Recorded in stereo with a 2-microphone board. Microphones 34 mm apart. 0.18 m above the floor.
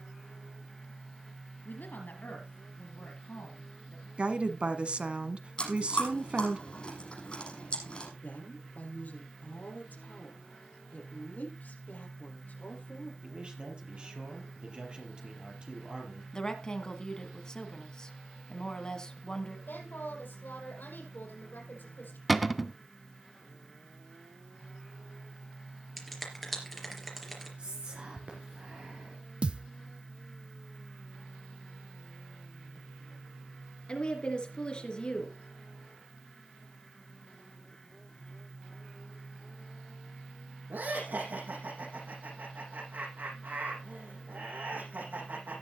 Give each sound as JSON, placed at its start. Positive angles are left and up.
{"t": 1.6, "sound": "a woman speaking", "side_deg": 65, "distance_m": 4.0}
{"t": 4.2, "sound": "a woman speaking", "side_deg": -35, "distance_m": 1.2}
{"t": 5.6, "sound": "chewing", "side_deg": 30, "distance_m": 6.5}
{"t": 8.2, "sound": "a woman speaking", "side_deg": 55, "distance_m": 4.5}
{"t": 13.2, "sound": "a man speaking", "side_deg": -35, "distance_m": 5.0}
{"t": 16.3, "sound": "a woman speaking", "side_deg": 20, "distance_m": 1.7}
{"t": 19.7, "sound": "a woman speaking", "side_deg": 80, "distance_m": 5.5}
{"t": 22.3, "sound": "a cupboard door", "side_deg": -5, "distance_m": 0.6}
{"t": 26.0, "sound": "a finger snap", "side_deg": 0, "distance_m": 4.0}
{"t": 27.6, "sound": "whispering", "side_deg": -45, "distance_m": 2.5}
{"t": 29.4, "sound": "a thud", "side_deg": -30, "distance_m": 0.6}
{"t": 33.9, "sound": "a woman speaking", "side_deg": 25, "distance_m": 3.5}
{"t": 40.7, "sound": "laughter", "side_deg": -80, "distance_m": 8.0}